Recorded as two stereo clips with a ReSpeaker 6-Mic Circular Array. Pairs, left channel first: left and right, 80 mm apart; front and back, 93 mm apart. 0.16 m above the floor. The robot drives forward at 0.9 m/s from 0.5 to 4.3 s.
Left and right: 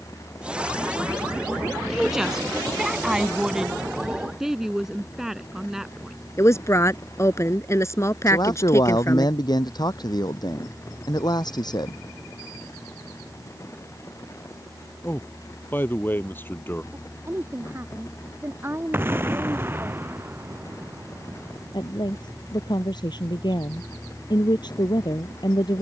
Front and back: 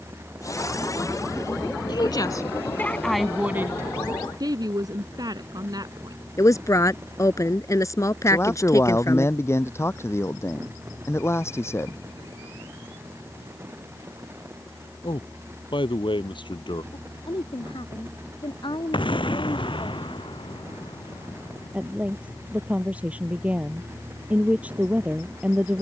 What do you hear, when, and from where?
1.9 s a woman speaking: 5° right; by 6.2 s 170° right
6.4 s a woman speaking: 45° left
8.3 s a man speaking: 60° left
15.0 s a man speaking: 25° left
16.9 s a woman speaking: 30° right
18.9 s an explosion: 30° right
21.7 s a woman speaking: 105° left